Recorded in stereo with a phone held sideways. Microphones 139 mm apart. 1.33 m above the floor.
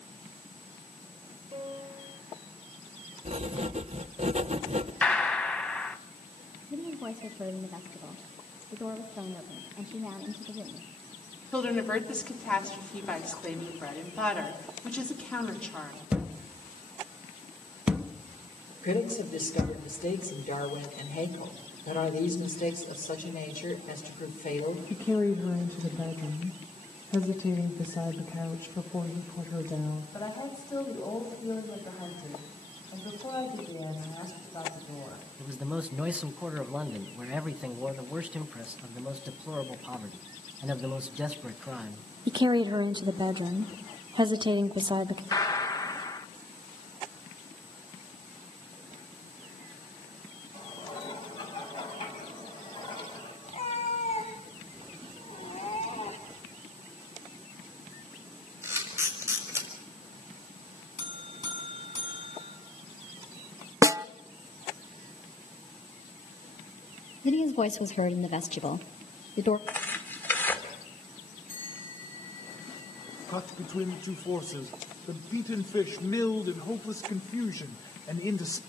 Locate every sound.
1.5 s a piano: 40° right (ahead or behind), 4.5 m
3.2 s writing: 50° right (ahead or behind), 0.8 m
5.0 s a gunshot: 10° left (ahead or behind), 1.3 m
6.7 s a woman speaking: 10° right (ahead or behind), 1.5 m
11.5 s a woman speaking: 10° left (ahead or behind), 4 m
16.1 s a thud: 10° right (ahead or behind), 0.8 m
18.8 s a woman speaking: 85° left, 4 m
24.9 s a woman speaking: 15° left (ahead or behind), 1.5 m
30.1 s a woman speaking: 30° left (ahead or behind), 8 m
35.4 s a man speaking: 10° right (ahead or behind), 0.9 m
42.3 s a woman speaking: 35° right (ahead or behind), 0.8 m
45.3 s a gunshot: 25° left (ahead or behind), 0.9 m
50.5 s dishes clattering: 35° left (ahead or behind), 6 m
53.4 s a cat meowing: 50° left (ahead or behind), 3.5 m
58.6 s a camera shutter: 20° right (ahead or behind), 5.5 m
61.0 s a buzzer: 35° right (ahead or behind), 5.5 m
63.8 s a snare drum: 20° right (ahead or behind), 0.6 m
67.2 s a woman speaking: 55° left (ahead or behind), 0.7 m
69.7 s tearing paper: 15° left (ahead or behind), 2 m
71.5 s a bell: 15° left (ahead or behind), 7 m
73.3 s a man speaking: 25° left (ahead or behind), 1.5 m